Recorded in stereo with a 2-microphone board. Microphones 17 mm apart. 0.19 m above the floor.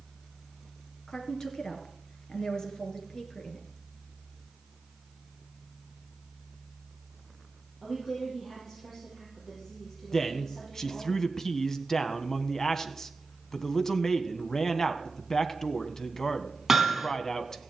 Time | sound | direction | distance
1.1 | a woman speaking | 50° left (ahead or behind) | 3.5 m
7.8 | a woman speaking | 15° left (ahead or behind) | 5.5 m
10.1 | a man speaking | 30° left (ahead or behind) | 1.3 m
16.7 | hammering | 15° right (ahead or behind) | 4.5 m